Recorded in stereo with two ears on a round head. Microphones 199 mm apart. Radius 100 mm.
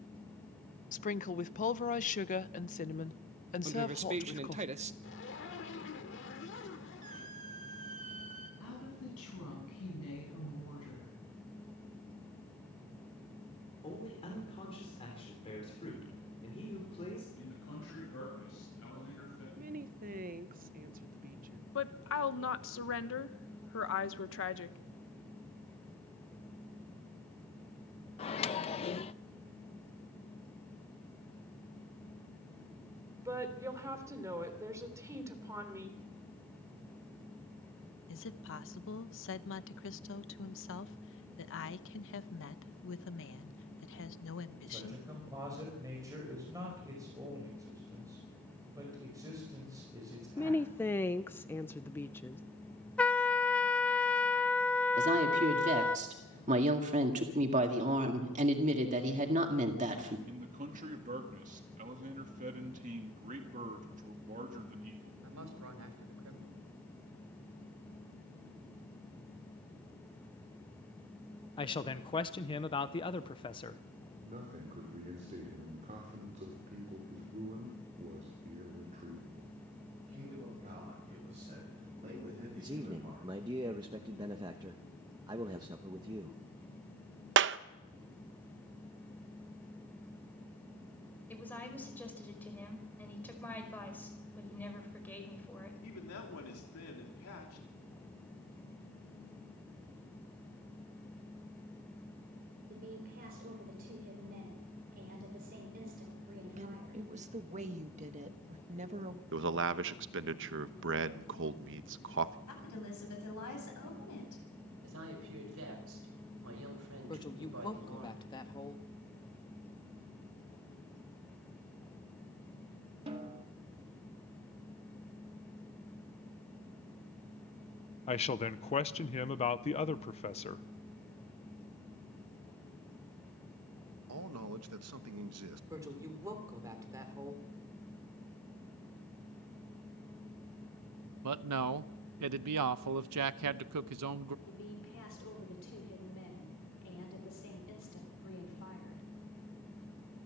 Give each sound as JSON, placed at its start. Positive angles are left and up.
{"t": 0.9, "sound": "a woman speaking", "side_deg": 35, "distance_m": 0.6}
{"t": 3.6, "sound": "a man speaking", "side_deg": -30, "distance_m": 0.9}
{"t": 5.0, "sound": "a zipper", "side_deg": 55, "distance_m": 1.4}
{"t": 7.0, "sound": "a squeak", "side_deg": -35, "distance_m": 2.5}
{"t": 8.6, "sound": "a woman speaking", "side_deg": 80, "distance_m": 8.0}
{"t": 13.8, "sound": "a man speaking", "side_deg": 25, "distance_m": 4.0}
{"t": 17.4, "sound": "a man speaking", "side_deg": 65, "distance_m": 7.5}
{"t": 19.6, "sound": "a woman speaking", "side_deg": -40, "distance_m": 1.0}
{"t": 21.8, "sound": "a woman speaking", "side_deg": 65, "distance_m": 1.2}
{"t": 28.2, "sound": "a microwave", "side_deg": 25, "distance_m": 0.5}
{"t": 33.2, "sound": "a woman speaking", "side_deg": -15, "distance_m": 3.0}
{"t": 38.1, "sound": "a woman speaking", "side_deg": 60, "distance_m": 0.9}
{"t": 44.7, "sound": "a man speaking", "side_deg": -15, "distance_m": 5.0}
{"t": 50.4, "sound": "a woman speaking", "side_deg": 10, "distance_m": 0.6}
{"t": 53.0, "sound": "a trumpet", "side_deg": 5, "distance_m": 0.5}
{"t": 55.0, "sound": "a woman speaking", "side_deg": -35, "distance_m": 2.0}
{"t": 60.3, "sound": "a man speaking", "side_deg": -35, "distance_m": 2.0}
{"t": 65.2, "sound": "a man speaking", "side_deg": -85, "distance_m": 4.5}
{"t": 71.6, "sound": "a man speaking", "side_deg": 25, "distance_m": 0.7}
{"t": 74.2, "sound": "a man speaking", "side_deg": -35, "distance_m": 3.5}
{"t": 80.1, "sound": "a man speaking", "side_deg": -30, "distance_m": 7.5}
{"t": 82.6, "sound": "a man speaking", "side_deg": -20, "distance_m": 1.1}
{"t": 87.4, "sound": "a clap", "side_deg": -55, "distance_m": 0.6}
{"t": 91.3, "sound": "a woman speaking", "side_deg": 10, "distance_m": 5.0}
{"t": 95.8, "sound": "a man speaking", "side_deg": 75, "distance_m": 3.0}
{"t": 102.7, "sound": "a woman speaking", "side_deg": -45, "distance_m": 5.0}
{"t": 106.6, "sound": "a woman speaking", "side_deg": -35, "distance_m": 1.6}
{"t": 109.3, "sound": "a man speaking", "side_deg": -55, "distance_m": 1.0}
{"t": 112.5, "sound": "a woman speaking", "side_deg": 80, "distance_m": 8.5}
{"t": 114.8, "sound": "a woman speaking", "side_deg": -70, "distance_m": 6.0}
{"t": 117.1, "sound": "a woman speaking", "side_deg": 20, "distance_m": 1.6}
{"t": 123.1, "sound": "a snare drum", "side_deg": -30, "distance_m": 2.0}
{"t": 128.1, "sound": "a man speaking", "side_deg": 30, "distance_m": 0.7}
{"t": 134.1, "sound": "a man speaking", "side_deg": -80, "distance_m": 1.2}
{"t": 135.7, "sound": "a woman speaking", "side_deg": -15, "distance_m": 3.5}
{"t": 141.2, "sound": "a man speaking", "side_deg": -90, "distance_m": 0.6}
{"t": 144.4, "sound": "a woman speaking", "side_deg": 60, "distance_m": 3.5}